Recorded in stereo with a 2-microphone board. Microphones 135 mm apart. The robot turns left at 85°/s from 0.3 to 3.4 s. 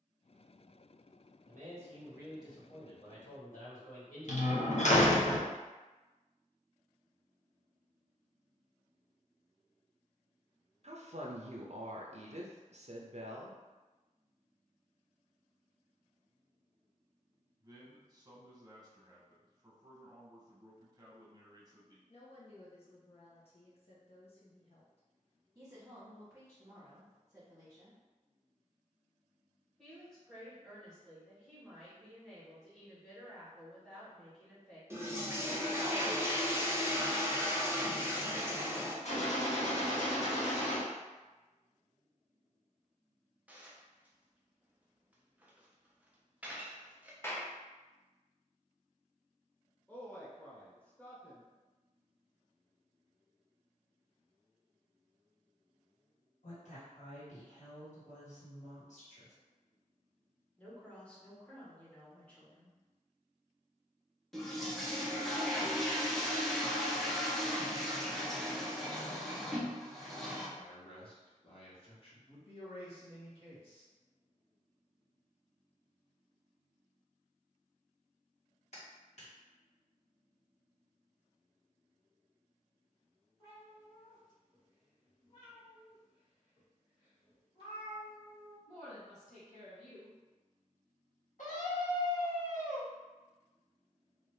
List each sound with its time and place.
1.5 s a man speaking: 90° right, 1.7 m; by 5.3 s 105° left, 1.7 m
4.3 s a door slam: 60° left (ahead or behind), 0.6 m
10.8 s a woman speaking: 55° right (ahead or behind), 0.5 m
17.6 s a man speaking: 25° right (ahead or behind), 0.9 m
22.1 s a woman speaking: 50° left (ahead or behind), 0.9 m
25.6 s a woman speaking: 10° right (ahead or behind), 1.2 m
29.8 s a woman speaking: 5° left (ahead or behind), 1.3 m
34.9 s a toilet flushing: 20° right (ahead or behind), 0.6 m
39.0 s a gunshot: 55° left (ahead or behind), 1.3 m
43.5 s dishes clattering: 10° right (ahead or behind), 0.6 m
47.2 s a clap: 20° left (ahead or behind), 0.6 m
49.9 s a man speaking: 10° left (ahead or behind), 1.2 m
56.4 s a woman speaking: 65° left (ahead or behind), 1.7 m
60.6 s a woman speaking: 10° left (ahead or behind), 1.1 m
64.3 s a toilet flushing: centre (ahead or behind), 0.6 m
70.6 s a man speaking: 45° left (ahead or behind), 1.0 m
72.3 s a man speaking: 50° left (ahead or behind), 1.5 m
78.7 s a clap: 60° left (ahead or behind), 1.5 m
83.4 s a cat meowing: 35° left (ahead or behind), 1.3 m
88.7 s a woman speaking: 65° left (ahead or behind), 1.8 m
91.4 s a scream: 75° left (ahead or behind), 1.3 m